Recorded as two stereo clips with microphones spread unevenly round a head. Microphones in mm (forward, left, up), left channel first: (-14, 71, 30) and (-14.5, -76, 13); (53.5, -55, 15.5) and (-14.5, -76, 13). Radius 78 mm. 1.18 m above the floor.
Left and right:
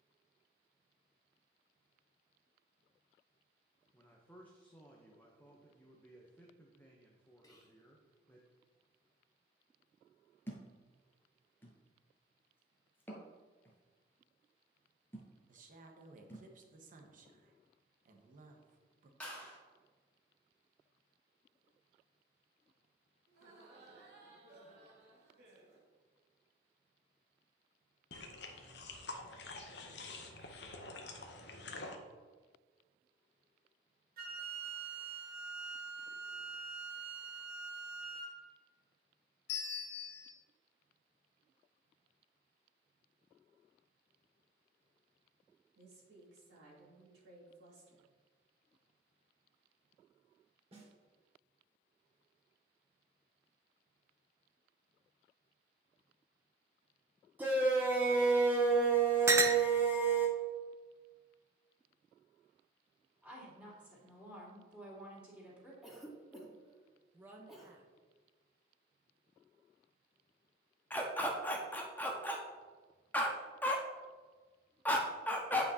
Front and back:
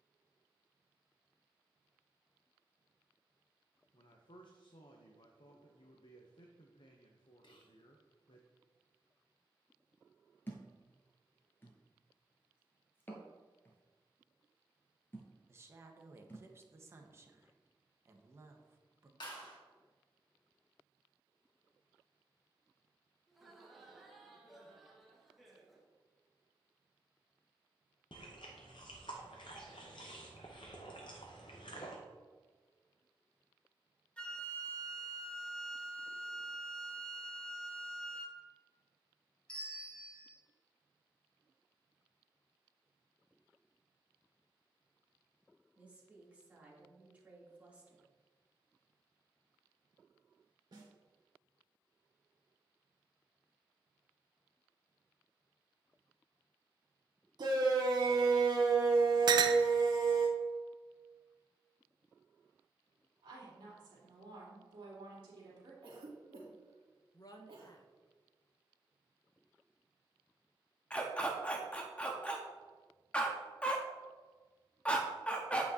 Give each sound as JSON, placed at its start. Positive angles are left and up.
{"t": 3.9, "sound": "a man speaking", "azimuth_deg": 10, "distance_m": 0.7}
{"t": 7.4, "sound": "whispering", "azimuth_deg": 20, "distance_m": 1.4}
{"t": 10.5, "sound": "a thud", "azimuth_deg": 40, "distance_m": 1.2}
{"t": 15.5, "sound": "a woman speaking", "azimuth_deg": -110, "distance_m": 1.2}
{"t": 19.2, "sound": "a clap", "azimuth_deg": 5, "distance_m": 1.9}
{"t": 23.3, "sound": "laughter", "azimuth_deg": -75, "distance_m": 1.5}
{"t": 28.1, "sound": "chewing", "azimuth_deg": 65, "distance_m": 0.7}
{"t": 34.2, "sound": "a flute", "azimuth_deg": -60, "distance_m": 1.6}
{"t": 39.5, "sound": "a bell", "azimuth_deg": 100, "distance_m": 0.7}
{"t": 45.8, "sound": "a woman speaking", "azimuth_deg": -90, "distance_m": 3.0}
{"t": 50.7, "sound": "a snare drum", "azimuth_deg": -145, "distance_m": 3.0}
{"t": 57.4, "sound": "a shout", "azimuth_deg": -165, "distance_m": 0.9}
{"t": 59.3, "sound": "a clink", "azimuth_deg": -165, "distance_m": 0.5}
{"t": 63.2, "sound": "a woman speaking", "azimuth_deg": -170, "distance_m": 3.0}
{"t": 65.8, "sound": "a cough", "azimuth_deg": 180, "distance_m": 2.0}
{"t": 67.1, "sound": "a woman speaking", "azimuth_deg": -15, "distance_m": 1.1}
{"t": 70.9, "sound": "a dog barking", "azimuth_deg": 55, "distance_m": 0.6}